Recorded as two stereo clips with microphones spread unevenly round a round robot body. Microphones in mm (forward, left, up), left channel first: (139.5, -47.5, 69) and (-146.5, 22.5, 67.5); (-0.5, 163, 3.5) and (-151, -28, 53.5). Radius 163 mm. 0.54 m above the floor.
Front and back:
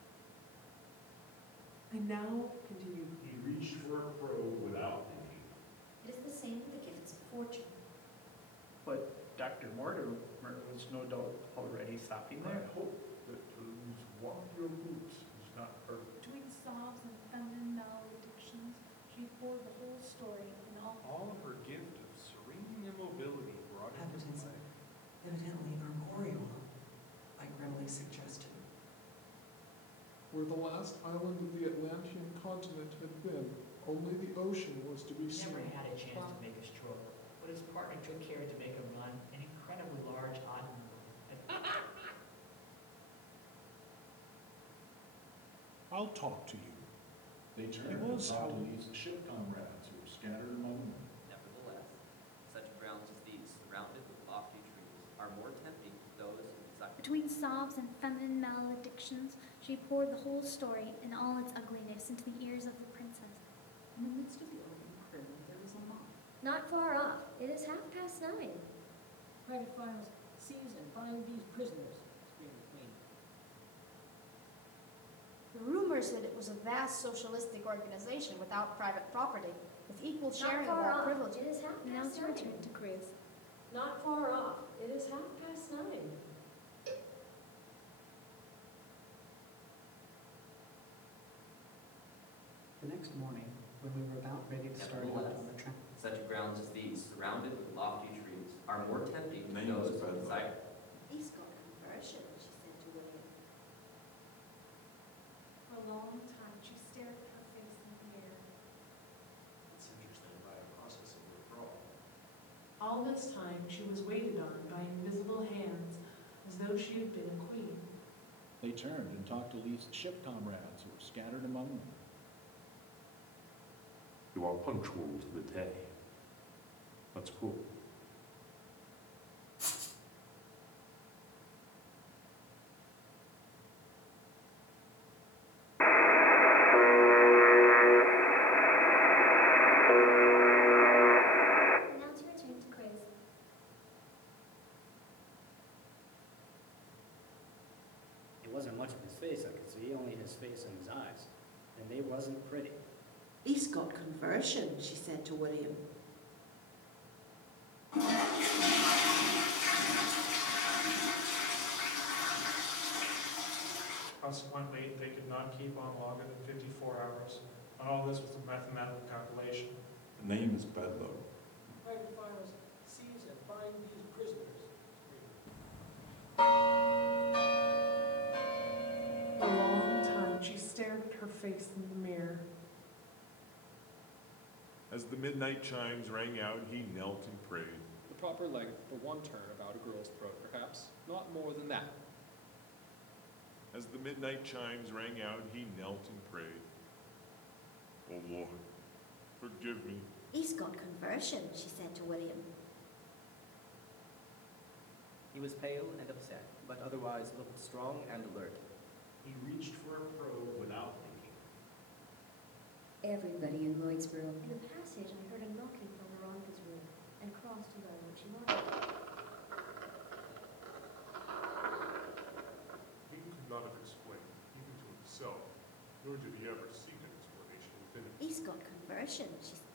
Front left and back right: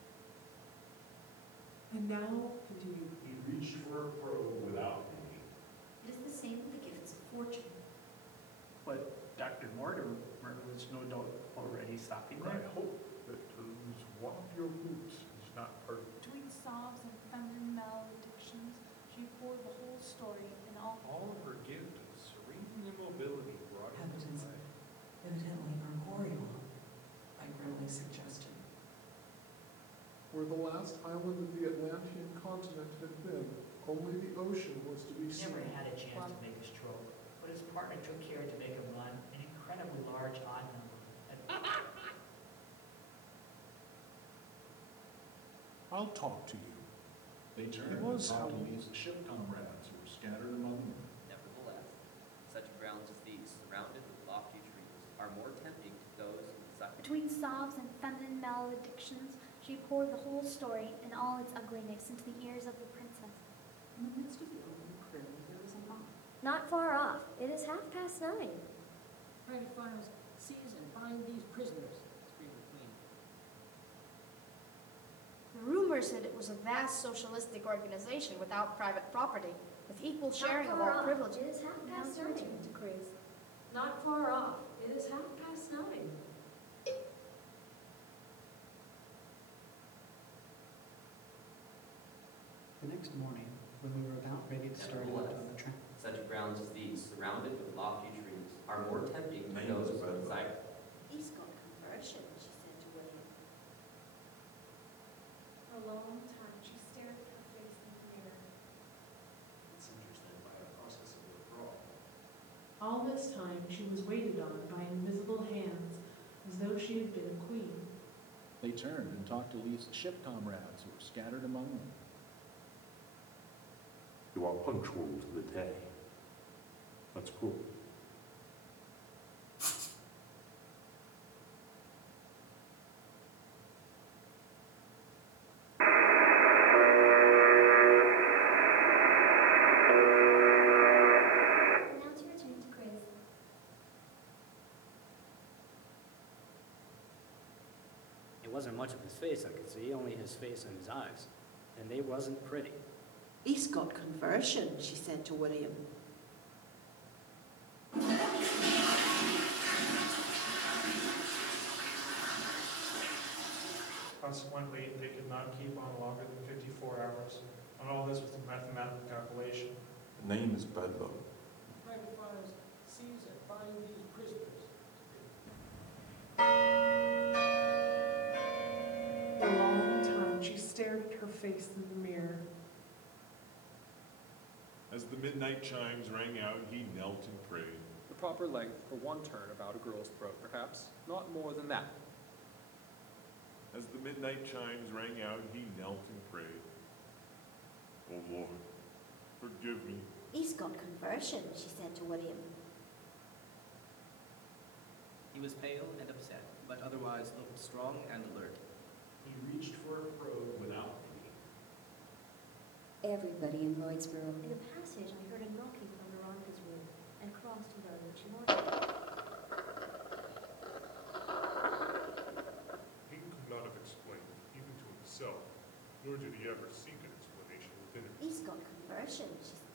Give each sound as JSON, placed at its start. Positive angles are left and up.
{"t": 1.9, "sound": "a woman speaking", "azimuth_deg": 75, "distance_m": 2.5}
{"t": 3.2, "sound": "a man speaking", "azimuth_deg": -45, "distance_m": 3.0}
{"t": 6.0, "sound": "a woman speaking", "azimuth_deg": 60, "distance_m": 3.0}
{"t": 8.9, "sound": "a man speaking", "azimuth_deg": 65, "distance_m": 1.3}
{"t": 12.4, "sound": "a man speaking", "azimuth_deg": 120, "distance_m": 1.2}
{"t": 16.2, "sound": "a woman speaking", "azimuth_deg": 110, "distance_m": 1.3}
{"t": 21.0, "sound": "a man speaking", "azimuth_deg": -65, "distance_m": 1.4}
{"t": 23.9, "sound": "a woman speaking", "azimuth_deg": -50, "distance_m": 3.0}
{"t": 30.3, "sound": "a woman speaking", "azimuth_deg": -30, "distance_m": 0.8}
{"t": 35.3, "sound": "a man speaking", "azimuth_deg": 50, "distance_m": 2.5}
{"t": 41.5, "sound": "laughter", "azimuth_deg": -165, "distance_m": 1.2}
{"t": 45.9, "sound": "a man speaking", "azimuth_deg": 155, "distance_m": 0.6}
{"t": 47.6, "sound": "a man speaking", "azimuth_deg": -150, "distance_m": 1.6}
{"t": 51.2, "sound": "a man speaking", "azimuth_deg": 180, "distance_m": 1.1}
{"t": 57.0, "sound": "a woman speaking", "azimuth_deg": -20, "distance_m": 0.8}
{"t": 64.0, "sound": "a woman speaking", "azimuth_deg": 5, "distance_m": 1.6}
{"t": 66.4, "sound": "a woman speaking", "azimuth_deg": 120, "distance_m": 0.9}
{"t": 69.5, "sound": "a man speaking", "azimuth_deg": -155, "distance_m": 2.0}
{"t": 75.5, "sound": "a woman speaking", "azimuth_deg": 110, "distance_m": 0.9}
{"t": 80.4, "sound": "a woman speaking", "azimuth_deg": -35, "distance_m": 3.0}
{"t": 81.8, "sound": "a woman speaking", "azimuth_deg": -40, "distance_m": 0.7}
{"t": 83.7, "sound": "a woman speaking", "azimuth_deg": 60, "distance_m": 2.5}
{"t": 86.9, "sound": "a cowbell", "azimuth_deg": 120, "distance_m": 0.7}
{"t": 92.8, "sound": "a man speaking", "azimuth_deg": 85, "distance_m": 1.6}
{"t": 94.7, "sound": "a man speaking", "azimuth_deg": -10, "distance_m": 2.0}
{"t": 99.4, "sound": "a man speaking", "azimuth_deg": 0, "distance_m": 2.5}
{"t": 101.1, "sound": "a woman speaking", "azimuth_deg": 40, "distance_m": 2.5}
{"t": 105.7, "sound": "a woman speaking", "azimuth_deg": -55, "distance_m": 2.0}
{"t": 109.7, "sound": "a man speaking", "azimuth_deg": 5, "distance_m": 2.5}
{"t": 112.8, "sound": "a woman speaking", "azimuth_deg": -25, "distance_m": 2.0}
{"t": 118.6, "sound": "a man speaking", "azimuth_deg": 155, "distance_m": 0.7}
{"t": 124.3, "sound": "a man speaking", "azimuth_deg": 85, "distance_m": 1.1}
{"t": 129.6, "sound": "writing", "azimuth_deg": 45, "distance_m": 3.0}
{"t": 135.8, "sound": "a buzzer", "azimuth_deg": -95, "distance_m": 0.7}
{"t": 141.9, "sound": "a woman speaking", "azimuth_deg": -55, "distance_m": 3.0}
{"t": 148.4, "sound": "a man speaking", "azimuth_deg": 125, "distance_m": 0.9}
{"t": 153.4, "sound": "a woman speaking", "azimuth_deg": -150, "distance_m": 1.0}
{"t": 157.9, "sound": "a toilet flushing", "azimuth_deg": -40, "distance_m": 1.0}
{"t": 164.2, "sound": "a man speaking", "azimuth_deg": -40, "distance_m": 2.5}
{"t": 170.2, "sound": "a man speaking", "azimuth_deg": 155, "distance_m": 1.2}
{"t": 171.8, "sound": "a man speaking", "azimuth_deg": -15, "distance_m": 2.5}
{"t": 175.5, "sound": "a bell", "azimuth_deg": 50, "distance_m": 0.7}
{"t": 179.4, "sound": "a woman speaking", "azimuth_deg": 65, "distance_m": 1.3}
{"t": 184.9, "sound": "a man speaking", "azimuth_deg": -85, "distance_m": 0.7}
{"t": 188.1, "sound": "a man speaking", "azimuth_deg": 135, "distance_m": 0.6}
{"t": 193.7, "sound": "a man speaking", "azimuth_deg": 80, "distance_m": 0.6}
{"t": 200.3, "sound": "a woman speaking", "azimuth_deg": 15, "distance_m": 1.0}
{"t": 205.3, "sound": "a man speaking", "azimuth_deg": -115, "distance_m": 0.9}
{"t": 209.2, "sound": "a man speaking", "azimuth_deg": 10, "distance_m": 3.5}
{"t": 213.0, "sound": "a woman speaking", "azimuth_deg": 160, "distance_m": 0.9}
{"t": 214.4, "sound": "a woman speaking", "azimuth_deg": -165, "distance_m": 1.3}
{"t": 218.5, "sound": "a dropped coin", "azimuth_deg": 130, "distance_m": 0.6}
{"t": 223.1, "sound": "a man speaking", "azimuth_deg": 90, "distance_m": 1.1}
{"t": 228.2, "sound": "a woman speaking", "azimuth_deg": -45, "distance_m": 0.8}